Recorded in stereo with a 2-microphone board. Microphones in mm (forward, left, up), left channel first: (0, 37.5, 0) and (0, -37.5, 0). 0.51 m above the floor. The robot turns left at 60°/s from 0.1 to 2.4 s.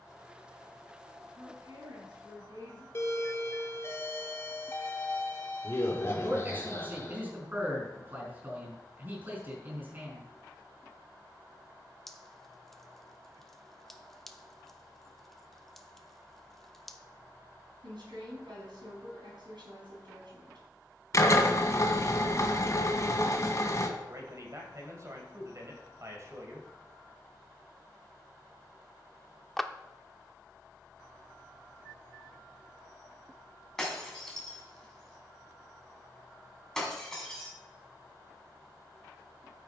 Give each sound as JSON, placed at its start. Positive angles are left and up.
{"t": 1.4, "sound": "a woman speaking", "azimuth_deg": -50, "distance_m": 4.5}
{"t": 2.9, "sound": "a doorbell", "side_deg": 35, "distance_m": 1.7}
{"t": 6.2, "sound": "a man speaking", "side_deg": -25, "distance_m": 5.0}
{"t": 12.1, "sound": "dripping", "side_deg": 5, "distance_m": 0.8}
{"t": 17.8, "sound": "a woman speaking", "side_deg": -80, "distance_m": 4.5}
{"t": 21.1, "sound": "a drill", "side_deg": 45, "distance_m": 1.6}
{"t": 24.0, "sound": "a man speaking", "side_deg": -40, "distance_m": 2.5}
{"t": 29.6, "sound": "a clap", "side_deg": 5, "distance_m": 0.6}
{"t": 33.8, "sound": "breaking glass", "side_deg": 10, "distance_m": 3.0}